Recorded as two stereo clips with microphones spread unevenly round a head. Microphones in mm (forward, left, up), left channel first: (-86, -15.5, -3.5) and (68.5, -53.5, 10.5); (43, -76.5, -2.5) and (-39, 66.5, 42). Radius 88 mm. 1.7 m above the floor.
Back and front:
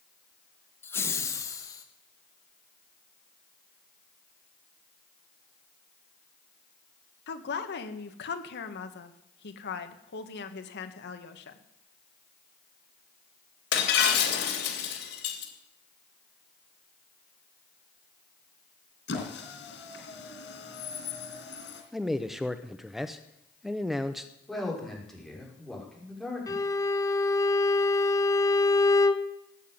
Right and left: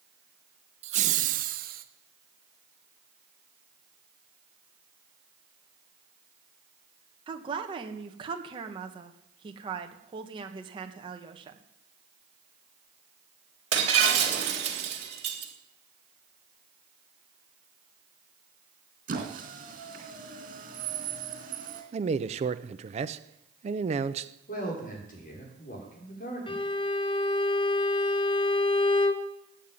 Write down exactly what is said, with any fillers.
"How glad I am you've come, Karamazov," he cried, holding out his hand to Alyosha. I made a short address and announced, "Well then, dear, walk in the garden."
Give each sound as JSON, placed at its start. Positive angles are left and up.
{"t": 0.8, "sound": "laughter", "azimuth_deg": 85, "distance_m": 1.0}
{"t": 7.3, "sound": "a woman speaking", "azimuth_deg": 180, "distance_m": 1.8}
{"t": 13.7, "sound": "breaking glass", "azimuth_deg": 160, "distance_m": 3.0}
{"t": 19.1, "sound": "a squeak", "azimuth_deg": 150, "distance_m": 3.5}
{"t": 21.9, "sound": "a man speaking", "azimuth_deg": 75, "distance_m": 0.8}
{"t": 24.5, "sound": "a man speaking", "azimuth_deg": -105, "distance_m": 5.5}
{"t": 26.5, "sound": "a violin", "azimuth_deg": -130, "distance_m": 0.9}